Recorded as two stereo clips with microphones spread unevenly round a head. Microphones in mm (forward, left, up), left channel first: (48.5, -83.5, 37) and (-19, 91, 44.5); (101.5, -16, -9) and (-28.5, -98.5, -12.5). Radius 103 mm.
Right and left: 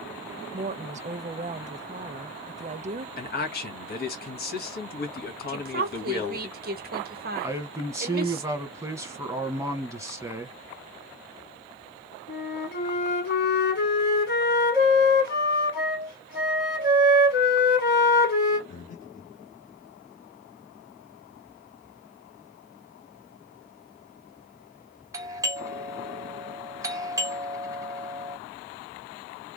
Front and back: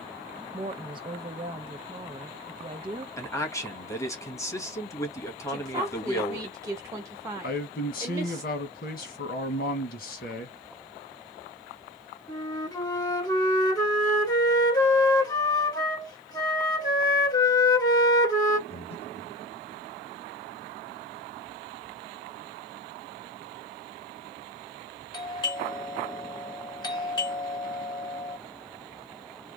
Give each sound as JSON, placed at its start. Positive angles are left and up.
{"t": 0.5, "sound": "a woman speaking", "azimuth_deg": 155, "distance_m": 0.5}
{"t": 3.2, "sound": "a man speaking", "azimuth_deg": -40, "distance_m": 1.6}
{"t": 5.5, "sound": "a woman speaking", "azimuth_deg": 140, "distance_m": 1.2}
{"t": 7.4, "sound": "a man speaking", "azimuth_deg": 40, "distance_m": 1.3}
{"t": 12.3, "sound": "a flute", "azimuth_deg": -35, "distance_m": 2.0}
{"t": 18.7, "sound": "breathing", "azimuth_deg": -20, "distance_m": 1.6}
{"t": 25.1, "sound": "a doorbell", "azimuth_deg": 55, "distance_m": 1.1}